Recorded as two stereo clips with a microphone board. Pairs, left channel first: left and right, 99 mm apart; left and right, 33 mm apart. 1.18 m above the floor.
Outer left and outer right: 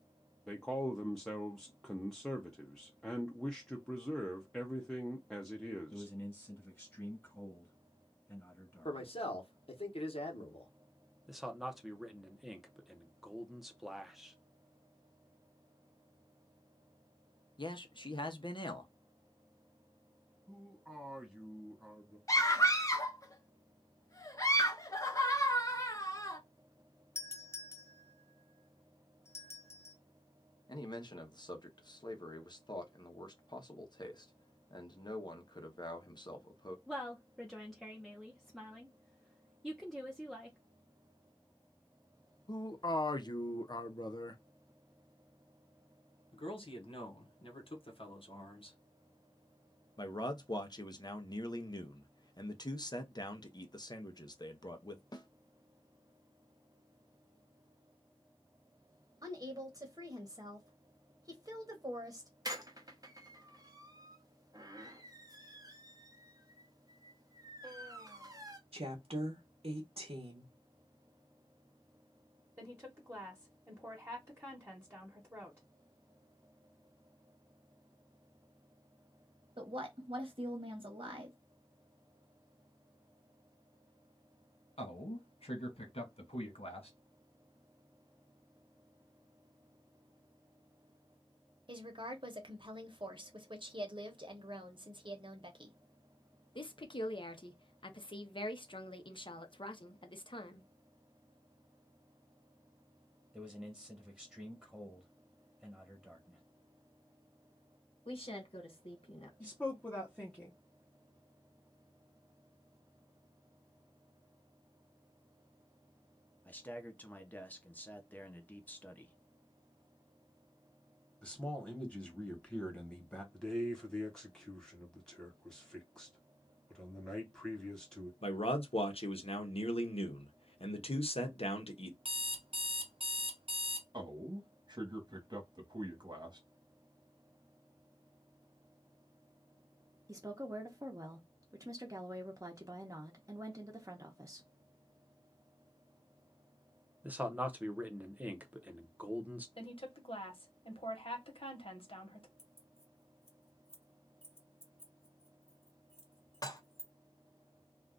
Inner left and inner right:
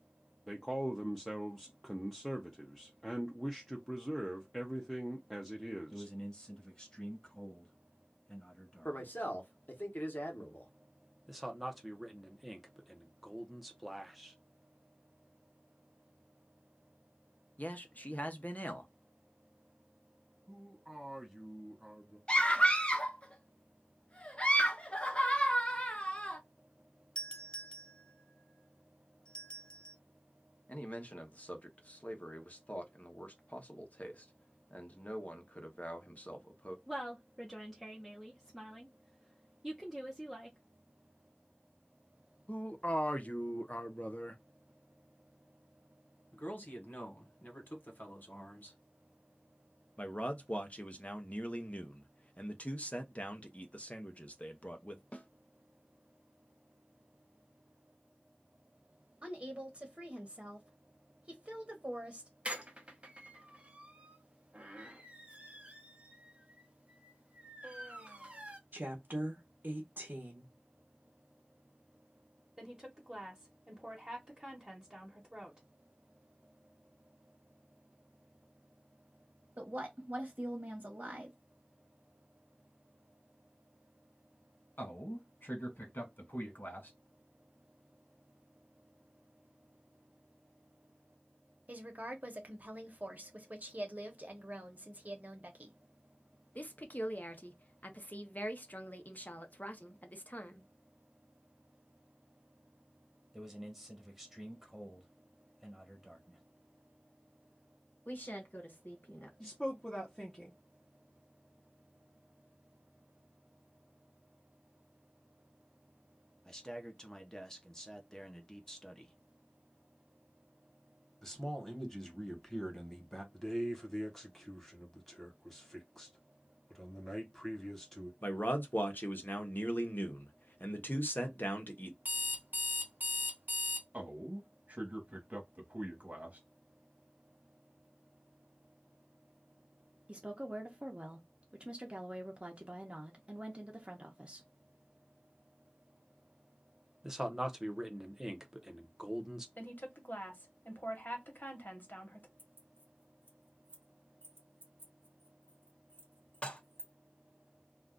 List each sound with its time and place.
0.5 s a man speaking: 5° left (ahead or behind), 0.5 m
5.9 s a man speaking: 15° left (ahead or behind), 1.5 m
8.8 s a man speaking: 70° left (ahead or behind), 1.0 m
11.3 s a man speaking: centre (ahead or behind), 0.7 m
17.6 s a man speaking: 55° left (ahead or behind), 0.7 m
20.5 s a man speaking: 10° right (ahead or behind), 1.2 m
22.3 s a scream: 30° left (ahead or behind), 0.9 m
27.1 s a doorbell: 25° left (ahead or behind), 0.9 m
30.7 s a man speaking: 45° left (ahead or behind), 0.8 m
36.9 s a woman speaking: centre (ahead or behind), 0.7 m
42.5 s a man speaking: 45° left (ahead or behind), 0.5 m
46.3 s a man speaking: 60° left (ahead or behind), 1.3 m
50.0 s a man speaking: 45° left (ahead or behind), 0.7 m
55.1 s a snare drum: 40° left (ahead or behind), 0.6 m
59.2 s a woman speaking: 35° right (ahead or behind), 0.9 m
62.5 s a squeak: 35° right (ahead or behind), 0.7 m
68.7 s a woman speaking: 80° right, 0.8 m
72.6 s a woman speaking: 25° right (ahead or behind), 0.9 m
79.6 s a woman speaking: 60° right (ahead or behind), 1.0 m
84.8 s a man speaking: 80° left, 1.4 m
91.7 s a woman speaking: 55° right (ahead or behind), 0.9 m
96.5 s a woman speaking: 55° left (ahead or behind), 0.7 m
103.3 s a man speaking: 10° right (ahead or behind), 1.1 m
108.0 s a woman speaking: 75° left (ahead or behind), 1.3 m
109.4 s a woman speaking: 15° left (ahead or behind), 0.9 m
116.5 s a man speaking: 15° left (ahead or behind), 0.7 m
121.2 s a man speaking: 15° left (ahead or behind), 1.3 m
123.3 s a man speaking: 5° left (ahead or behind), 1.3 m
128.2 s a man speaking: 75° left (ahead or behind), 0.8 m
132.1 s an alarm clock: 65° right (ahead or behind), 0.8 m
133.9 s a man speaking: 45° right (ahead or behind), 1.0 m
140.1 s a woman speaking: 35° right (ahead or behind), 0.7 m
147.0 s a man speaking: 15° right (ahead or behind), 0.7 m
149.6 s a woman speaking: 65° left (ahead or behind), 1.2 m
152.4 s keys jangling: 80° left, 1.2 m
156.4 s dishes clattering: 35° left (ahead or behind), 0.6 m